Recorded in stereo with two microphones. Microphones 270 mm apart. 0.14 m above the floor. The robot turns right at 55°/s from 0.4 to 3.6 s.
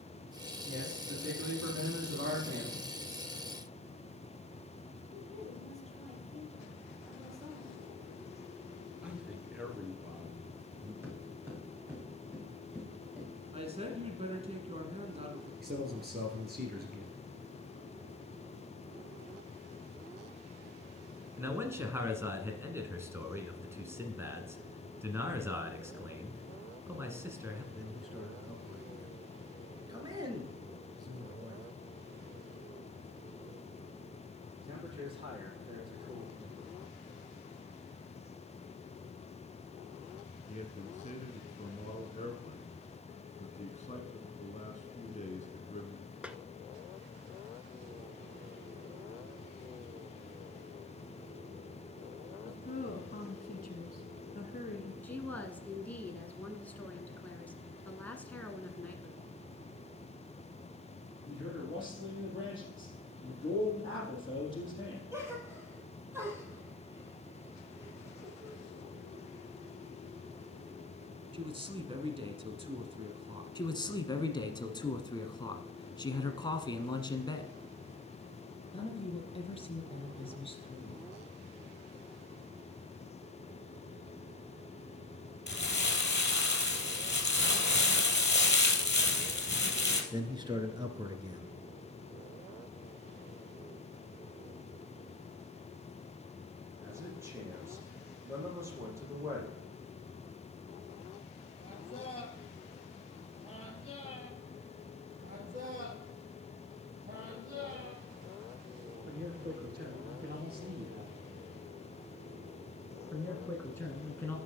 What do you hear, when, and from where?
0.7 s a man speaking: 145° right, 5.5 m; by 2.9 s 20° right, 5.5 m
5.1 s a woman speaking: centre (ahead or behind), 4 m
9.0 s a man speaking: 5° right (ahead or behind), 2 m
11.0 s footsteps: 10° right (ahead or behind), 5.5 m; by 13.3 s 5° right (ahead or behind), 8 m
13.5 s a woman speaking: 25° right (ahead or behind), 1.4 m
15.6 s a man speaking: 40° right (ahead or behind), 2.0 m
21.4 s a man speaking: 10° right (ahead or behind), 1.4 m
27.7 s a man speaking: centre (ahead or behind), 1.9 m
29.9 s a man speaking: 15° right (ahead or behind), 2.5 m
34.6 s a man speaking: 20° right (ahead or behind), 5 m
40.5 s a man speaking: 30° left (ahead or behind), 1.3 m
46.2 s a snare drum: 5° right (ahead or behind), 0.6 m
52.5 s a woman speaking: 35° left (ahead or behind), 1.2 m
55.0 s a woman speaking: 5° left (ahead or behind), 1.4 m
61.2 s a man speaking: 20° left (ahead or behind), 4 m
65.1 s a gasp: 10° right (ahead or behind), 3 m
71.3 s a man speaking: 20° right (ahead or behind), 1.2 m
73.5 s a man speaking: 15° left (ahead or behind), 1.1 m
78.7 s a woman speaking: 20° left (ahead or behind), 2 m
85.5 s crumpling: 40° left (ahead or behind), 2.5 m
90.1 s a man speaking: 15° right (ahead or behind), 1.4 m
96.8 s a man speaking: 10° right (ahead or behind), 4.5 m
101.6 s a man speaking: 20° left (ahead or behind), 3 m
105.2 s a man speaking: 40° right (ahead or behind), 5 m
109.1 s a man speaking: 40° right (ahead or behind), 5 m
113.1 s a man speaking: 10° left (ahead or behind), 1.5 m